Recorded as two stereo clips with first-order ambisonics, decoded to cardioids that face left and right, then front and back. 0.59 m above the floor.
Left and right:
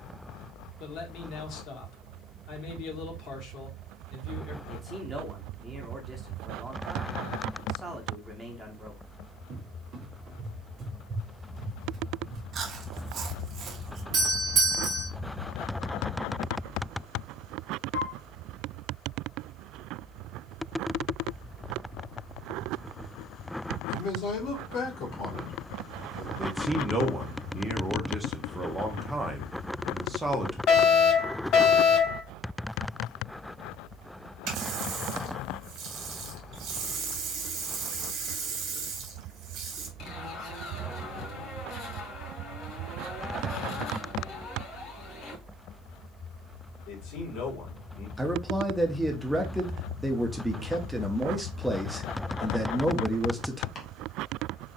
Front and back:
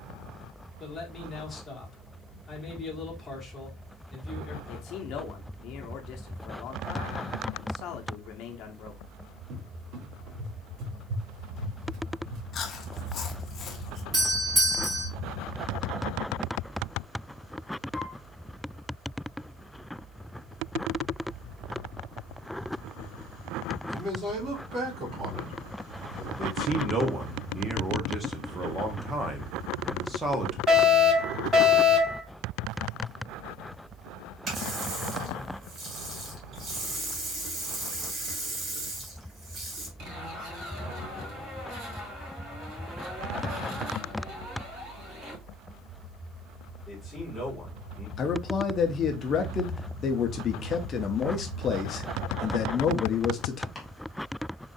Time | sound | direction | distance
0.8 | a man speaking | 75° left | 1.6 m
4.7 | a man speaking | 20° right | 0.8 m
9.5 | a cupboard door | 140° right | 1.2 m
12.5 | chewing | 55° right | 0.7 m
14.1 | a doorbell | 125° right | 1.9 m
17.9 | a flute | 100° left | 1.7 m
23.9 | a man speaking | 125° left | 2 m
26.4 | a man speaking | 145° right | 0.8 m
30.7 | a fire alarm | 115° left | 3 m
34.5 | a running tap | 125° right | 1.4 m
40.0 | a zipper | 140° left | 3 m
46.9 | a man speaking | 95° left | 1.9 m
48.2 | a man speaking | 5° right | 0.7 m
53.8 | chopping | 90° left | 1.0 m